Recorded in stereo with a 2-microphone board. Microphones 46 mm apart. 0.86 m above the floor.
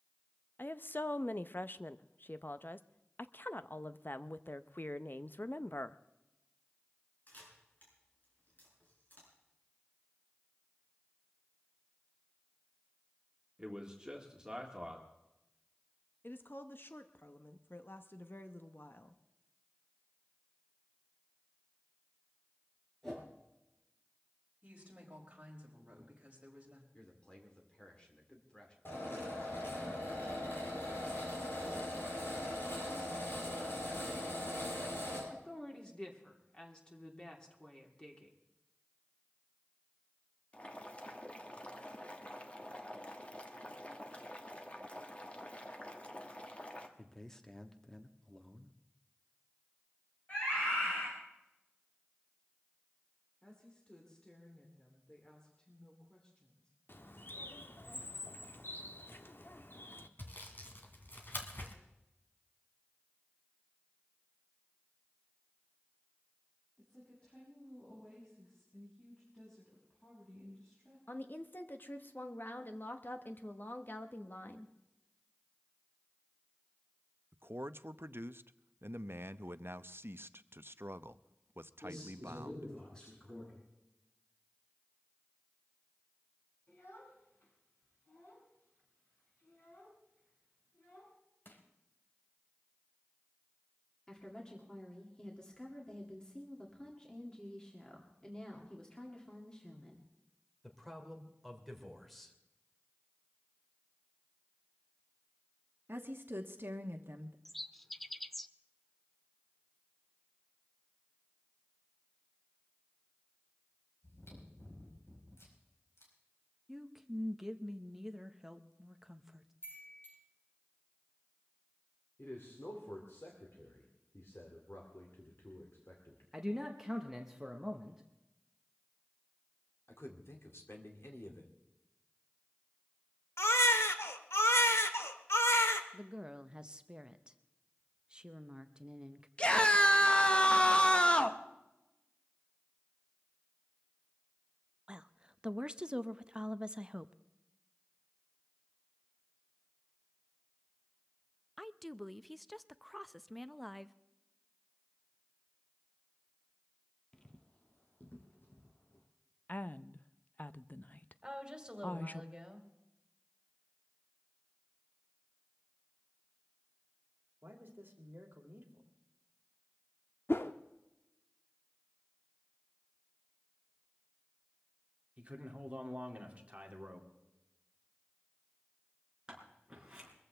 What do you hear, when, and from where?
0.6 s a woman speaking: 50° left (ahead or behind), 0.6 m
7.3 s a camera shutter: 45° left (ahead or behind), 7 m
13.6 s a man speaking: 20° right (ahead or behind), 1.6 m
16.2 s a woman speaking: 55° left (ahead or behind), 0.8 m
23.0 s a whoosh: 10° left (ahead or behind), 7 m
24.6 s a woman speaking: 25° right (ahead or behind), 5.5 m
26.9 s a man speaking: 25° left (ahead or behind), 3 m
28.9 s a drill: 60° left (ahead or behind), 10 m
35.3 s a woman speaking: 20° left (ahead or behind), 3 m
40.5 s boiling: 30° left (ahead or behind), 1.5 m
47.0 s a man speaking: 10° left (ahead or behind), 1.4 m
50.3 s a scream: 40° left (ahead or behind), 4 m
53.4 s a woman speaking: 20° left (ahead or behind), 3 m
56.9 s a bird: 55° left (ahead or behind), 1.0 m
60.2 s sawing: 45° left (ahead or behind), 2 m
66.8 s a woman speaking: 20° left (ahead or behind), 6 m
71.1 s a woman speaking: 50° left (ahead or behind), 1.3 m
77.3 s a man speaking: 60° right (ahead or behind), 0.6 m
81.8 s a man speaking: 20° left (ahead or behind), 10 m
86.7 s a child speaking: 55° left (ahead or behind), 6 m
91.5 s crushing: 50° left (ahead or behind), 2 m
94.1 s a woman speaking: 15° left (ahead or behind), 2.5 m
100.6 s a man speaking: 5° left (ahead or behind), 2.5 m
105.9 s a woman speaking: 60° right (ahead or behind), 1.1 m
107.5 s a bird: centre (ahead or behind), 0.5 m
114.0 s chewing: 80° left, 5 m
116.7 s a woman speaking: 5° right (ahead or behind), 1.1 m
119.6 s a chime: 60° left (ahead or behind), 6 m
122.2 s a man speaking: 65° left (ahead or behind), 2.5 m
126.3 s a man speaking: 10° right (ahead or behind), 1.1 m
129.9 s a man speaking: 70° left (ahead or behind), 2.5 m
133.4 s a baby crying: 80° left, 1.3 m
135.9 s a woman speaking: 20° right (ahead or behind), 0.7 m
139.4 s a scream: 25° left (ahead or behind), 1.1 m
144.9 s a woman speaking: 20° right (ahead or behind), 0.5 m
151.6 s a woman speaking: centre (ahead or behind), 0.5 m
157.1 s footsteps: 15° left (ahead or behind), 1.1 m; by 159.1 s 55° left (ahead or behind), 3.5 m
159.5 s a woman speaking: 40° left (ahead or behind), 0.5 m
161.2 s a woman speaking: 20° right (ahead or behind), 2.5 m
167.4 s a man speaking: 50° right (ahead or behind), 2.5 m
170.3 s a whoosh: 60° left (ahead or behind), 0.8 m
175.2 s a man speaking: 30° right (ahead or behind), 2.5 m
179.3 s scissors: 15° right (ahead or behind), 5.5 m